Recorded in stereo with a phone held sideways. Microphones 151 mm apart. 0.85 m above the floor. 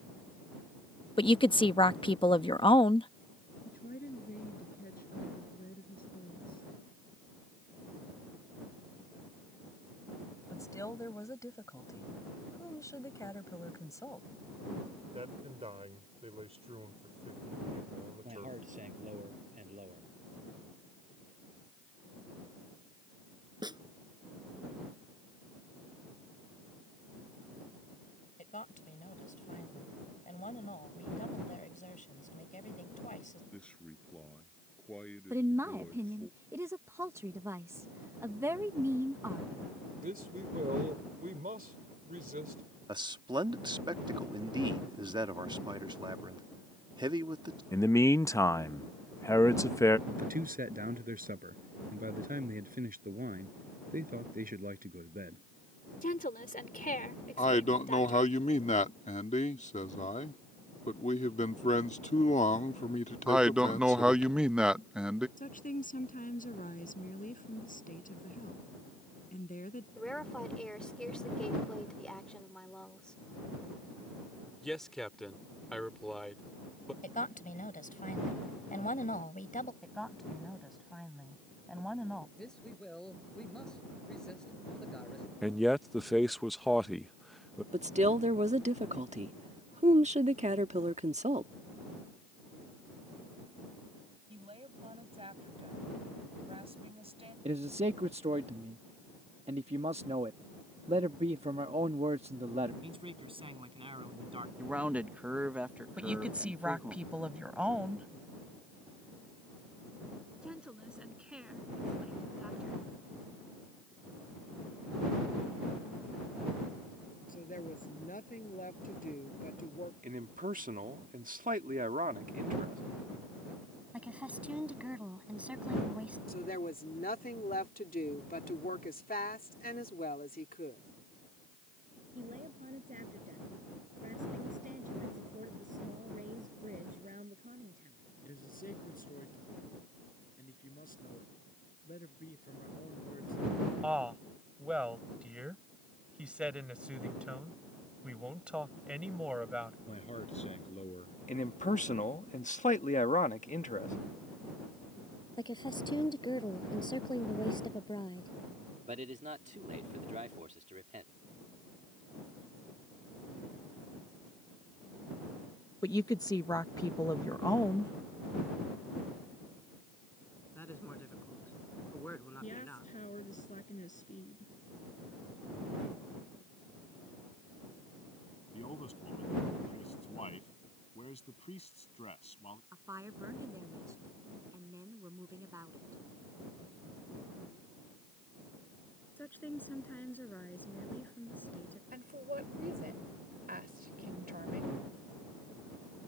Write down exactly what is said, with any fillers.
But you could see rock people of your own. He tried in vain to catch up the thread of his thoughts. But still there was a difficulty. Whom should the caterpillar consult? Dead and dying, they lay strewn for fifty feet along the turf. My heart sank lower and lower. It got to be noticed finally, and one and all redoubled their exertions to make everything twice as... This reply, quiet But in my opinion, it is a paltry device, a very mean art. This we will, we must resist. A splendid spectacle indeed is that of our spider's labyrinth, heavy with the... In the meantime, Herod's affair... The two sat down to their supper, and by the time they had finished the wine, they thought they should like to go to bed. Gentleness and care. I don't know how you mean that, Andy, says I, but we have been friends too long for me to take I don't know how you mean that, Andy. Such things sometimes arise merely from the state of the health. And there the rarefied air scarcely gave play to the action of my lungs. Yes, Captain, I replied. But it got to be noticed finally, and one and all redoubled. It got to be noticed finally, and one and all. This we will, we must resist the virus. And yet the face was haughty. But, but still there was a difficulty. Whom should the caterpillar consult? He lay upon its afterdeck, grasping a stand. It is a sacred story to me. And if you must know it, let it be from our own words in the letter. These reapers sang like an arrow in the dark. You rounded curve after curve. But you could see rock people of your own. Gentleness and care, explained the doctor. So there was nothing left to do but to work an impersonal and slightly ironic interest. Like a festooned girdle encircling the waist. So there was nothing left to do but to work as fast and as well as he could. He lay upon its afterdeck, grasping a stanchion that supported the small raised bridge round the conning tower. It is a sacred story to me, and if you must know it, let it be from our own words. Ah, well, dear, he said in a soothing tone, we won't talk any more about it. My heart sank lower. An impersonal and slightly ironic interest. Like a festooned girdle encircling the waist of a bride. But it is not too late for the dry forces to repent. But you could see rock people of your own. That is more difficult. A word will not he be enough. He asked Howard to slacken his speed. The oldest woman, the priest's wife, wears the priest's dress while a fire burned in their midst, and men were moving about it. Such things sometimes arise merely from the state of... And for what reason? Asked King Charming.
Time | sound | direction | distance
1.2 | a woman speaking | 35° left (ahead or behind) | ?
3.6 | a woman speaking | 80° left | ?
10.5 | a woman speaking | 20° left (ahead or behind) | ?
15.1 | a man speaking | 40° right (ahead or behind) | ?
18.2 | a man speaking | 55° right (ahead or behind) | ?
23.6 | a snare drum | 30° right (ahead or behind) | ?
28.4 | a woman speaking | 60° left (ahead or behind) | ?
33.5 | a man speaking | 10° left (ahead or behind) | ?
35.3 | a woman speaking | 20° right (ahead or behind) | ?
40.0 | a man speaking | 70° right (ahead or behind) | ?
42.9 | a man speaking | 30° right (ahead or behind) | ?
47.7 | a man speaking | 20° left (ahead or behind) | ?
50.1 | a man speaking | 70° right (ahead or behind) | ?
56.0 | a woman speaking | 65° left (ahead or behind) | ?
57.4 | a man speaking | 50° left (ahead or behind) | ?
63.3 | a man speaking | 5° right (ahead or behind) | ?
65.4 | a woman speaking | 65° left (ahead or behind) | ?
70.0 | a woman speaking | 5° left (ahead or behind) | ?
74.6 | a man speaking | 5° left (ahead or behind) | ?
77.0 | a woman speaking | 65° left (ahead or behind) | ?
79.8 | a woman speaking | centre (ahead or behind) | ?
82.4 | a man speaking | 5° left (ahead or behind) | ?
85.4 | a man speaking | centre (ahead or behind) | ?
87.7 | a woman speaking | 50° right (ahead or behind) | ?
94.3 | a woman speaking | 40° right (ahead or behind) | ?
97.5 | a man speaking | 45° right (ahead or behind) | ?
102.8 | a man speaking | 35° right (ahead or behind) | ?
104.6 | a man speaking | 10° right (ahead or behind) | ?
106.0 | a woman speaking | 5° right (ahead or behind) | ?
110.4 | a woman speaking | 5° right (ahead or behind) | ?
117.3 | a woman speaking | 60° left (ahead or behind) | ?
120.0 | a man speaking | 65° right (ahead or behind) | ?
123.9 | a woman speaking | 10° right (ahead or behind) | ?
126.3 | a woman speaking | 75° left (ahead or behind) | ?
132.2 | a woman speaking | 60° right (ahead or behind) | ?
138.2 | a man speaking | 70° left (ahead or behind) | ?
143.8 | a woman speaking | 5° right (ahead or behind) | ?
149.9 | a man speaking | 45° left (ahead or behind) | ?
151.3 | a man speaking | 55° left (ahead or behind) | ?
155.4 | a woman speaking | 30° left (ahead or behind) | ?
158.9 | a man speaking | 50° right (ahead or behind) | ?
165.8 | a woman speaking | 25° left (ahead or behind) | ?
170.6 | a woman speaking | 15° left (ahead or behind) | ?
172.4 | a woman speaking | 55° left (ahead or behind) | ?
178.5 | a man speaking | 45° left (ahead or behind) | ?
182.7 | a woman speaking | 20° right (ahead or behind) | ?
189.2 | a woman speaking | 10° left (ahead or behind) | ?
191.9 | a woman speaking | 80° right | ?